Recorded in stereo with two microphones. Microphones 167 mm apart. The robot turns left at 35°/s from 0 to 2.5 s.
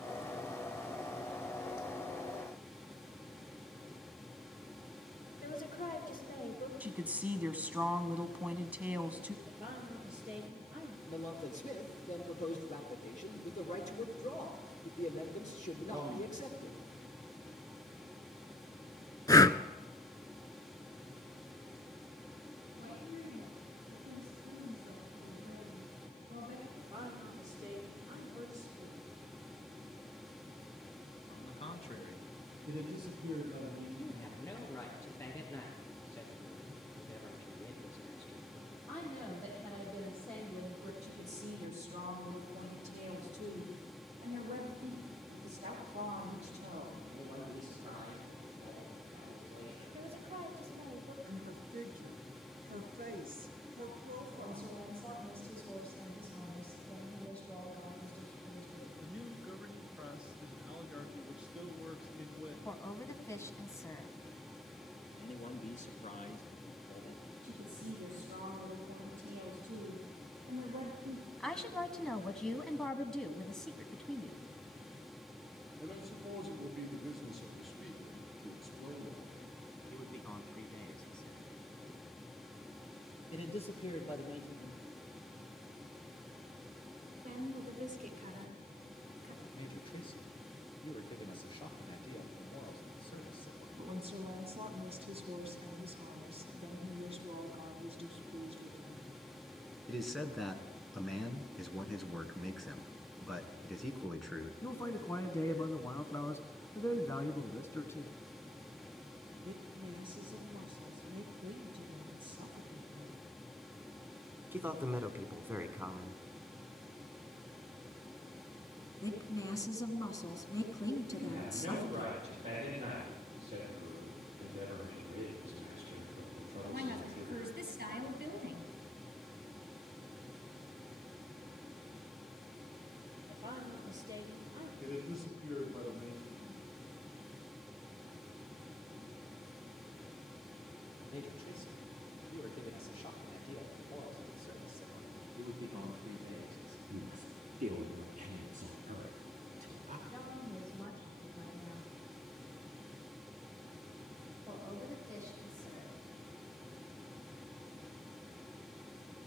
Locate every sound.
5.4 s a woman speaking: 60° left (ahead or behind), 2.5 m
6.8 s a woman speaking: 10° right (ahead or behind), 1.1 m
9.4 s a woman speaking: 5° right (ahead or behind), 4 m
11.1 s a man speaking: 45° left (ahead or behind), 3.5 m
15.8 s a man speaking: 30° right (ahead or behind), 2.5 m
19.3 s breathing: 20° left (ahead or behind), 0.5 m
22.8 s a woman speaking: 70° right (ahead or behind), 7.5 m
26.8 s a woman speaking: 20° right (ahead or behind), 7.5 m
31.3 s a man speaking: 40° left (ahead or behind), 1.9 m
32.7 s a man speaking: 70° right (ahead or behind), 8 m
34.0 s a man speaking: 15° left (ahead or behind), 4 m
38.9 s a woman speaking: 10° left (ahead or behind), 8.5 m
41.0 s a woman speaking: 45° right (ahead or behind), 7.5 m
47.0 s a man speaking: 25° right (ahead or behind), 7 m
49.9 s a woman speaking: 40° right (ahead or behind), 4 m
51.2 s a woman speaking: 60° right (ahead or behind), 2 m
54.3 s a woman speaking: 5° left (ahead or behind), 6.5 m
59.0 s a man speaking: 5° right (ahead or behind), 2.5 m
62.6 s a woman speaking: 15° left (ahead or behind), 1.0 m
65.1 s a man speaking: 50° left (ahead or behind), 1.8 m
67.4 s a woman speaking: 50° right (ahead or behind), 4.5 m
71.4 s a woman speaking: 5° left (ahead or behind), 1.0 m
75.8 s a man speaking: centre (ahead or behind), 4 m
79.9 s a man speaking: 5° left (ahead or behind), 1.3 m
83.3 s a man speaking: 35° left (ahead or behind), 3 m
87.2 s a woman speaking: 50° right (ahead or behind), 2.5 m
89.4 s a man speaking: 30° left (ahead or behind), 2.5 m
93.8 s a woman speaking: 35° right (ahead or behind), 1.6 m
99.9 s a man speaking: centre (ahead or behind), 1.8 m
104.6 s a man speaking: 15° left (ahead or behind), 1.2 m
109.4 s a woman speaking: 30° right (ahead or behind), 3 m
114.5 s a man speaking: 10° right (ahead or behind), 1.2 m
119.0 s a woman speaking: 25° left (ahead or behind), 2.5 m
121.1 s a man speaking: 40° right (ahead or behind), 8.5 m
126.6 s a woman speaking: 70° right (ahead or behind), 3.5 m
133.3 s a woman speaking: 20° right (ahead or behind), 3 m
134.8 s a man speaking: centre (ahead or behind), 9.5 m
141.0 s a man speaking: 35° left (ahead or behind), 5.5 m
145.3 s a man speaking: 25° right (ahead or behind), 5 m
146.9 s a woman speaking: 50° right (ahead or behind), 1.9 m
150.1 s a woman speaking: 5° left (ahead or behind), 8 m
154.5 s a woman speaking: 20° right (ahead or behind), 7.5 m